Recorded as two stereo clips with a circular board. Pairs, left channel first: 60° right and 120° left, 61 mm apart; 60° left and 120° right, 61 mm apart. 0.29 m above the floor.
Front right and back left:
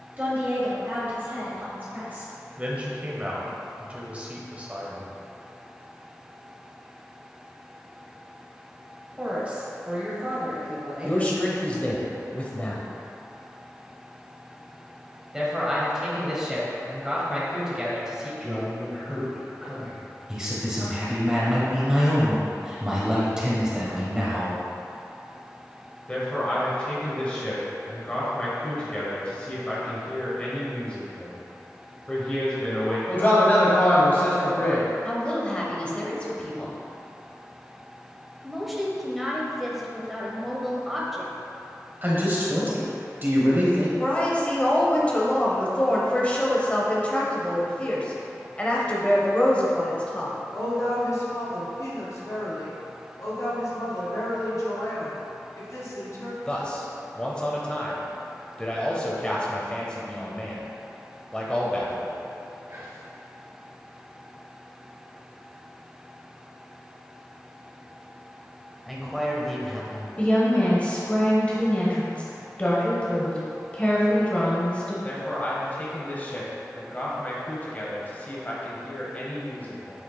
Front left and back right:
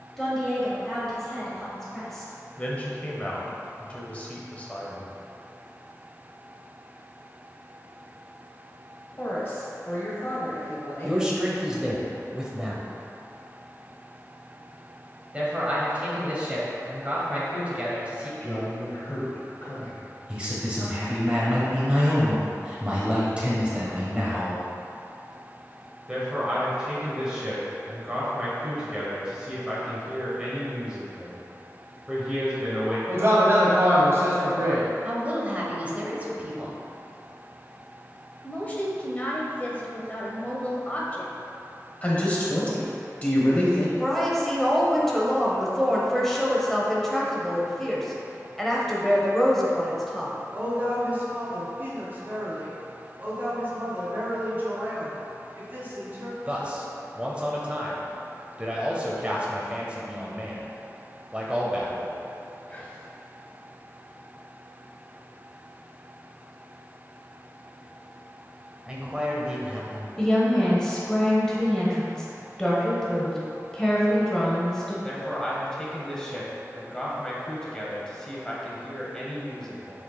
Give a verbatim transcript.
Don Diego bowed his head upon his breast. Then she came out and took a seat beside him. Horace, or your father, if you like. Your strength is there, with Naboo. Therefore I have taken this ship, and got my crew together to seek... John heard her crying. The case of this unhappy man might be my own. My life tends that way now. Therefore I have taken this ship, and got my crew together to see if I can hear any news of him. For he has been away. They drop another cargo and set for Brig. How little happiness there is for people. Motion cannot exist without a mobile object. I'm just twenty. Do you really think? For I have seen all winter long the thorn first show itself intractable and fierce, and after bear the rose upon its top. O thou his father, Phoebus verily. O thou his mother, verily Joanna. If this interpret... Thus, once on a time, did I also cast my fancy beyond man, like all bad folk. I inquired of the inhabitant. The young man sprang to the entrance, darted through it, carefully drawn and stood. Therefore I have taken this ship, and got my crew together to see if I can hear any news of him.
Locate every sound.
0.2 s a woman speaking: 140° left, 1.5 m
2.6 s a man speaking: 90° left, 0.9 m
9.2 s a woman speaking: 70° left, 1.5 m
11.0 s a man speaking: 65° right, 1.0 m
15.3 s a man speaking: 170° right, 1.5 m
18.4 s a man speaking: 35° left, 1.3 m
20.3 s a man speaking: 170° right, 1.4 m
26.1 s a man speaking: 75° right, 1.4 m
33.1 s a man speaking: 105° right, 1.4 m
35.0 s a woman speaking: 110° right, 0.9 m
38.4 s a woman speaking: 35° left, 0.9 m
42.0 s a man speaking: 110° left, 1.2 m
44.0 s a woman speaking: 25° right, 1.0 m
50.5 s a woman speaking: 70° right, 2 m
56.5 s a man speaking: 100° right, 0.9 m
62.7 s whispering: 115° left, 1.5 m
68.9 s a man speaking: 150° right, 0.9 m
70.2 s a woman speaking: 15° right, 1.1 m
75.0 s a man speaking: 15° right, 1.1 m